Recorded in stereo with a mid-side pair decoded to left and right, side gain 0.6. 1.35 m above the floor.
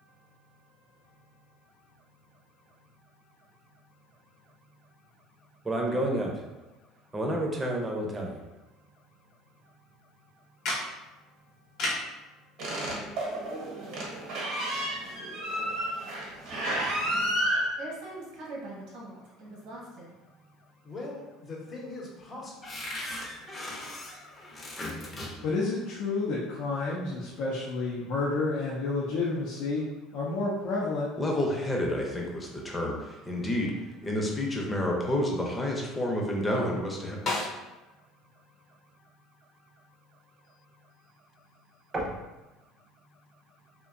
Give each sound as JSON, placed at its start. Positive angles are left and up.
{"t": 5.7, "sound": "a man speaking", "azimuth_deg": -20, "distance_m": 0.6}
{"t": 10.7, "sound": "a camera shutter", "azimuth_deg": 60, "distance_m": 0.8}
{"t": 12.6, "sound": "a squeak", "azimuth_deg": -70, "distance_m": 0.8}
{"t": 17.8, "sound": "a woman speaking", "azimuth_deg": -65, "distance_m": 0.9}
{"t": 20.9, "sound": "a man speaking", "azimuth_deg": 45, "distance_m": 0.8}
{"t": 22.6, "sound": "a cupboard door", "azimuth_deg": 20, "distance_m": 0.6}
{"t": 25.4, "sound": "a man speaking", "azimuth_deg": 70, "distance_m": 0.5}
{"t": 31.2, "sound": "a man speaking", "azimuth_deg": 15, "distance_m": 0.6}
{"t": 37.3, "sound": "a snare drum", "azimuth_deg": 45, "distance_m": 0.9}
{"t": 41.9, "sound": "knocking", "azimuth_deg": -20, "distance_m": 0.7}